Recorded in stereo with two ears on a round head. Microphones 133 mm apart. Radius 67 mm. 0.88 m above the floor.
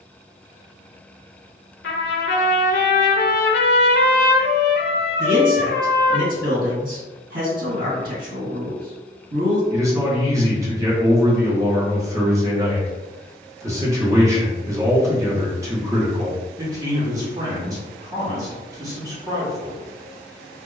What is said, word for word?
The insect, in its buildings, has its own architectural rules. Rules. It is not easy to get over the alarm of Thursday night. The situation is altogether too critical. fifteen of his friends promised to subscribe for it.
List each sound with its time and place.
1.8 s a trumpet: 80° left, 0.6 m
5.2 s a man speaking: 55° right (ahead or behind), 1.7 m
9.7 s a man speaking: 20° right (ahead or behind), 0.8 m
16.6 s a man speaking: 25° right (ahead or behind), 0.8 m